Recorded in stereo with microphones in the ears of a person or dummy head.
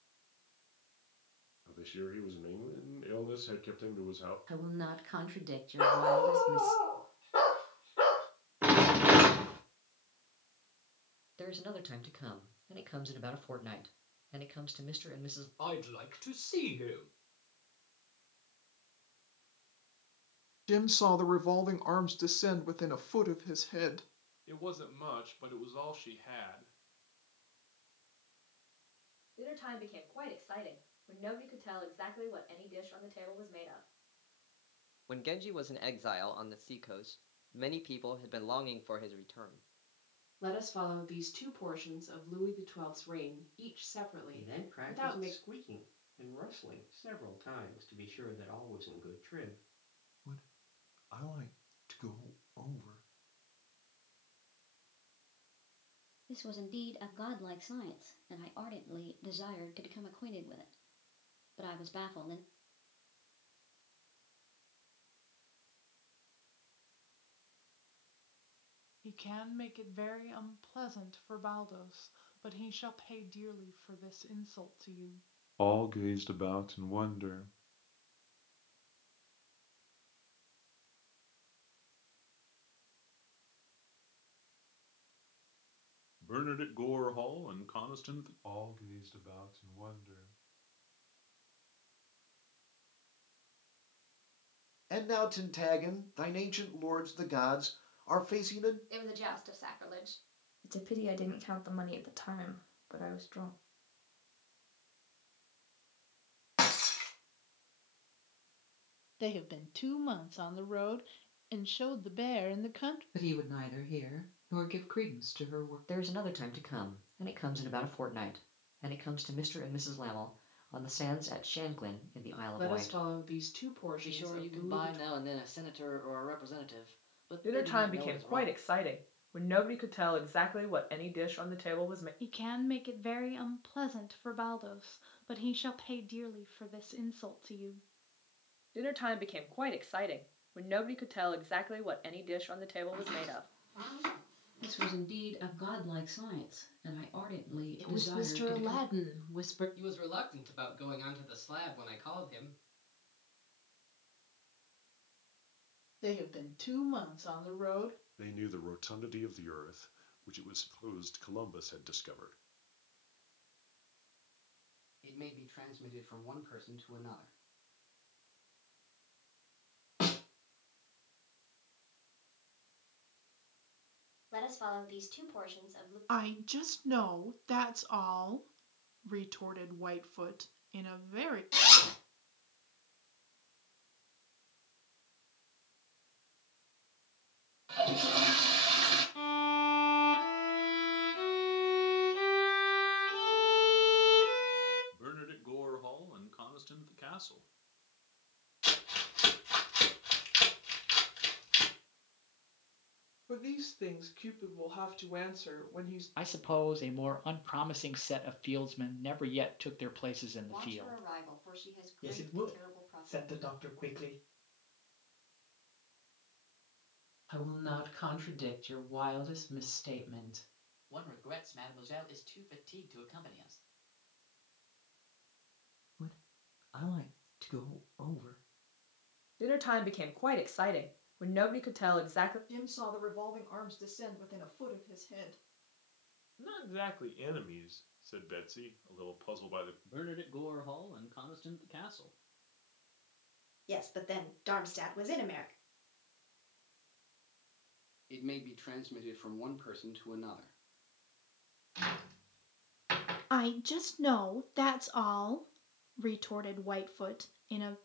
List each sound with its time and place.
1.7 s a man speaking: 80° left, 0.9 m
4.5 s a woman speaking: 55° right (ahead or behind), 0.7 m
5.8 s a dog barking: 30° left (ahead or behind), 1.5 m
8.6 s a rattle: 10° right (ahead or behind), 0.5 m
11.4 s a man speaking: 5° right (ahead or behind), 1.0 m
15.6 s a man speaking: 50° left (ahead or behind), 1.3 m
20.7 s a woman speaking: 65° left (ahead or behind), 0.6 m
24.5 s a man speaking: 75° left (ahead or behind), 1.1 m
29.4 s a woman speaking: 85° left, 1.9 m
35.1 s a man speaking: 60° left (ahead or behind), 0.5 m
40.4 s a woman speaking: 45° left (ahead or behind), 2 m
44.3 s a man speaking: 75° left (ahead or behind), 1.8 m
50.2 s a man speaking: 50° left (ahead or behind), 0.7 m
56.3 s a woman speaking: 30° left (ahead or behind), 0.9 m
69.0 s a woman speaking: 80° left, 0.8 m
75.6 s a man speaking: 30° left (ahead or behind), 0.5 m
86.2 s a man speaking: 45° left (ahead or behind), 0.7 m
88.4 s a man speaking: centre (ahead or behind), 1.6 m
94.9 s a man speaking: 45° left (ahead or behind), 0.8 m
98.9 s a woman speaking: 65° right (ahead or behind), 1.0 m
100.6 s a woman speaking: 65° left (ahead or behind), 0.9 m
106.6 s breaking glass: 50° left (ahead or behind), 1.2 m
109.2 s a woman speaking: 35° left (ahead or behind), 0.5 m
113.1 s a woman speaking: 60° left (ahead or behind), 0.9 m
115.9 s a man speaking: 15° left (ahead or behind), 0.9 m
122.6 s a woman speaking: 55° left (ahead or behind), 2.0 m
124.0 s a man speaking: 30° left (ahead or behind), 1.2 m
127.4 s a woman speaking: 15° left (ahead or behind), 0.8 m
132.2 s a woman speaking: 5° left (ahead or behind), 0.7 m
138.8 s a woman speaking: 5° right (ahead or behind), 0.6 m
142.9 s chopping: 20° right (ahead or behind), 1.6 m
144.6 s a woman speaking: 35° left (ahead or behind), 3 m
147.8 s a woman speaking: 70° left (ahead or behind), 1.1 m
149.8 s a man speaking: 75° left (ahead or behind), 3 m
156.0 s a woman speaking: 60° left (ahead or behind), 2.5 m
158.2 s a man speaking: 65° left (ahead or behind), 0.6 m
165.0 s a man speaking: 35° left (ahead or behind), 1.4 m
170.0 s a snare drum: 45° left (ahead or behind), 2.5 m
174.3 s a woman speaking: 70° left (ahead or behind), 3 m
176.1 s a woman speaking: 75° right (ahead or behind), 0.5 m
181.5 s a zipper: 55° left (ahead or behind), 3 m
187.7 s a toilet flushing: 30° right (ahead or behind), 0.8 m
189.2 s a violin: 35° left (ahead or behind), 3 m
194.9 s a man speaking: 80° left, 1.1 m
198.6 s crumpling: 65° left (ahead or behind), 3 m
203.3 s a woman speaking: 50° left (ahead or behind), 2.5 m
206.2 s a man speaking: 35° left (ahead or behind), 0.8 m
210.5 s a woman speaking: 70° left (ahead or behind), 3 m
212.0 s a man speaking: 50° left (ahead or behind), 1.6 m
217.3 s a woman speaking: 85° left, 2 m
220.9 s a man speaking: 60° left (ahead or behind), 3 m
226.0 s a man speaking: 80° left, 0.8 m
229.4 s a woman speaking: 60° left (ahead or behind), 0.7 m
232.5 s a woman speaking: 55° left (ahead or behind), 1.9 m
236.4 s a man speaking: 75° left (ahead or behind), 1.1 m
239.8 s a man speaking: 35° left (ahead or behind), 0.6 m
243.7 s a woman speaking: 50° left (ahead or behind), 1.9 m
248.1 s a man speaking: 35° left (ahead or behind), 1.2 m
251.8 s a cupboard door: 60° right (ahead or behind), 1.5 m
253.3 s a woman speaking: 20° left (ahead or behind), 0.7 m